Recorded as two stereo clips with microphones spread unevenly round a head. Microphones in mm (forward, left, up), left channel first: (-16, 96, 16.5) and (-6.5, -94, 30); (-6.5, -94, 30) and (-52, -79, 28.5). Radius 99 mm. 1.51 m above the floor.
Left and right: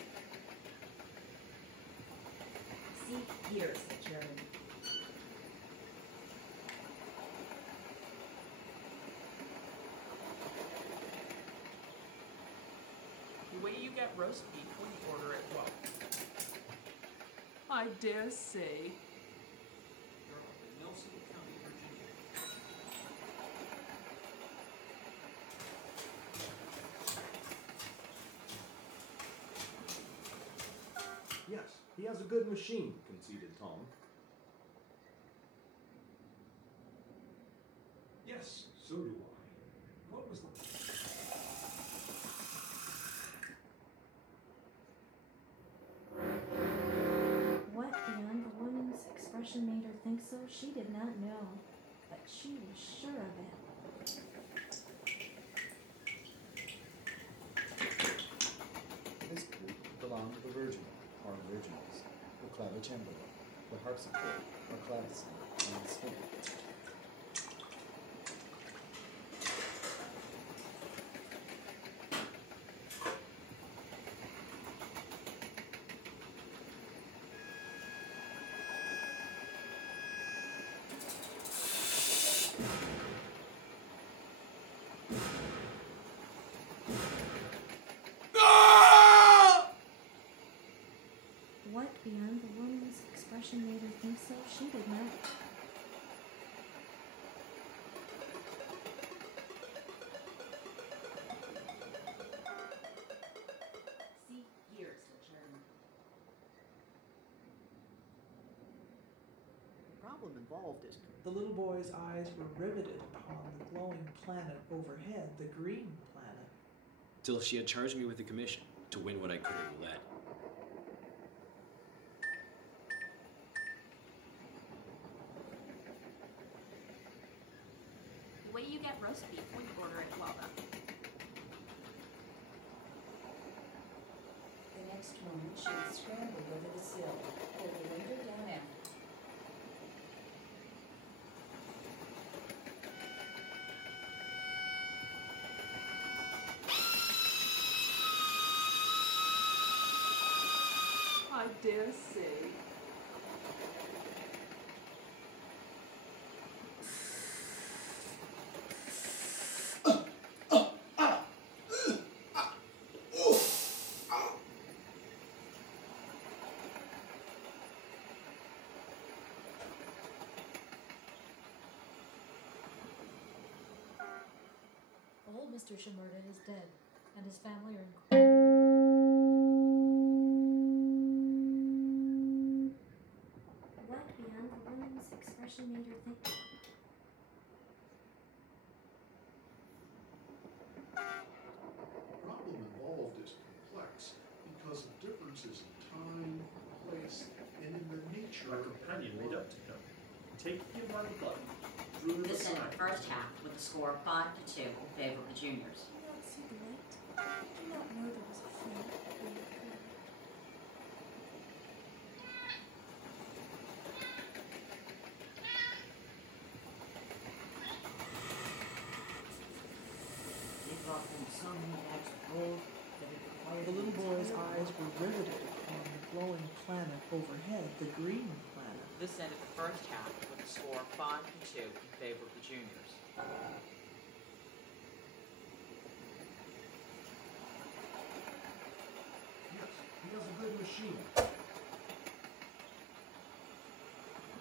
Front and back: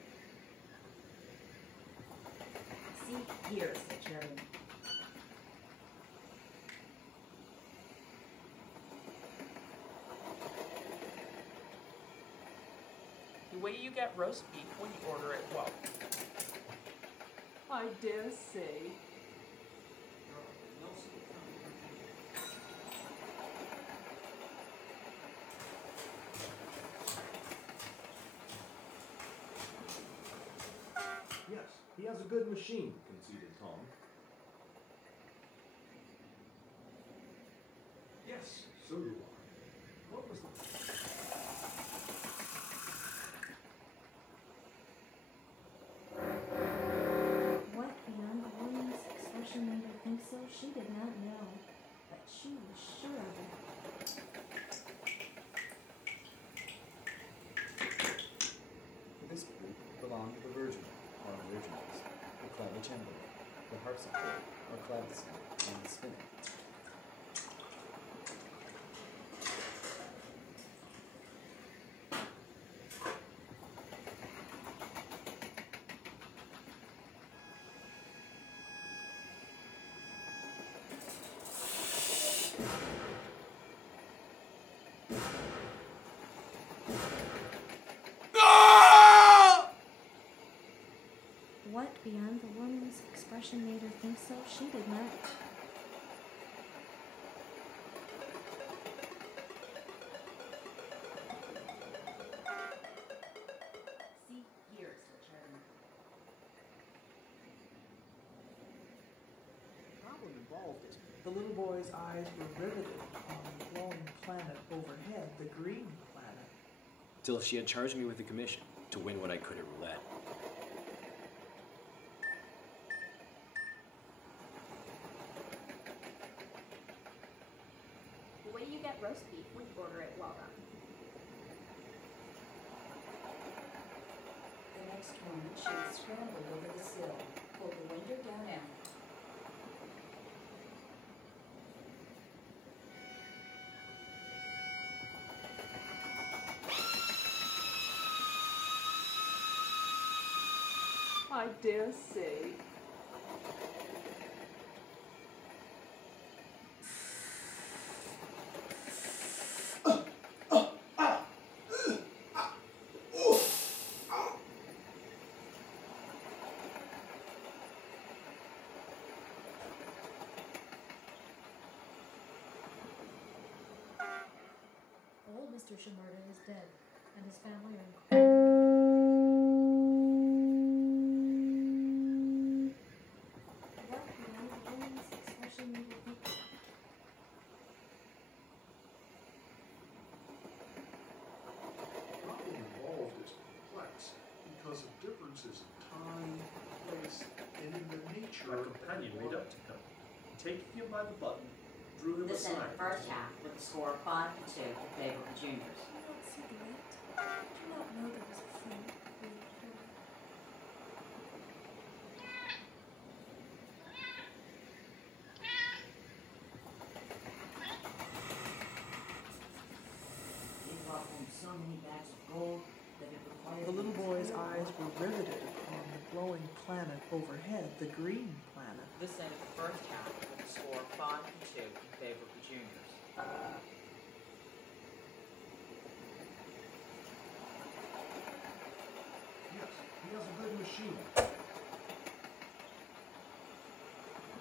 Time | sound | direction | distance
2.9 | a woman speaking | 70° right | 4.5 m
4.8 | a violin | 35° left | 4.5 m
6.7 | a finger snap | 105° left | 1.5 m
13.5 | a woman speaking | 85° right | 1.3 m
15.8 | typing on a keyboard | 45° right | 4.5 m
17.7 | a woman speaking | 60° left | 0.5 m
20.3 | a man speaking | 55° left | 3.5 m
22.3 | a bell | 75° right | 4.5 m
25.5 | running footsteps | straight ahead | 3.5 m
31.5 | a man speaking | 15° left | 0.8 m
38.2 | a man speaking | 20° right | 3.5 m
40.5 | a running tap | 35° right | 1.7 m
45.6 | a drill | 20° right | 4 m
47.7 | a woman speaking | 5° right | 0.8 m
54.1 | dripping | 10° right | 3.5 m
59.2 | a man speaking | 15° right | 1.3 m
65.6 | a splash | straight ahead | 0.9 m
68.9 | cutlery clinking | 30° left | 1.8 m
72.1 | a pop | 40° left | 1.9 m
77.3 | a violin | 45° left | 4.5 m
80.9 | a hiss | 50° left | 2.0 m
82.6 | an explosion | 20° right | 4.5 m
88.3 | a scream | 110° right | 1.0 m
91.7 | a woman speaking | 90° right | 0.5 m
95.2 | dishes clattering | 30° left | 3.5 m
98.0 | a ringtone | 20° right | 2 m
104.2 | a woman speaking | 75° right | 2.5 m
109.9 | a man speaking | 5° right | 0.8 m
111.2 | a woman speaking | 30° right | 1.3 m
117.2 | a man speaking | 55° right | 0.7 m
122.2 | a microwave | 135° left | 0.6 m
128.4 | a woman speaking | 75° left | 0.8 m
134.8 | a woman speaking | 15° right | 3.5 m
138.8 | chewing | 30° left | 1.3 m
142.9 | a violin | 75° left | 2 m
146.7 | a drill | 100° left | 1.5 m
151.3 | a woman speaking | 75° right | 0.8 m
156.8 | a squeak | 20° left | 3.5 m
159.8 | a shout | 40° left | 3.5 m
163.3 | frying | 20° right | 1.1 m
169.6 | a whoosh | 40° left | 2.5 m
175.2 | a woman speaking | 25° left | 1.4 m
178.1 | a guitar | 145° left | 1.1 m
183.8 | a woman speaking | 50° left | 5 m
186.2 | a bell | 55° left | 2 m
192.1 | a man speaking | 25° right | 4.5 m
198.5 | a man speaking | 30° right | 3 m
202.3 | a woman speaking | 65° left | 2.5 m
205.9 | a woman speaking | 10° right | 1.7 m
212.2 | a cat meowing | 130° right | 1.2 m
217.9 | breathing | 165° left | 0.7 m
220.6 | a man speaking | 40° left | 1.9 m
223.7 | a woman speaking | 25° right | 0.9 m
229.0 | a woman speaking | 5° left | 1.3 m
233.2 | boiling | 30° right | 1.3 m
239.5 | a man speaking | 75° right | 4.5 m
241.2 | a whoosh | 160° right | 0.5 m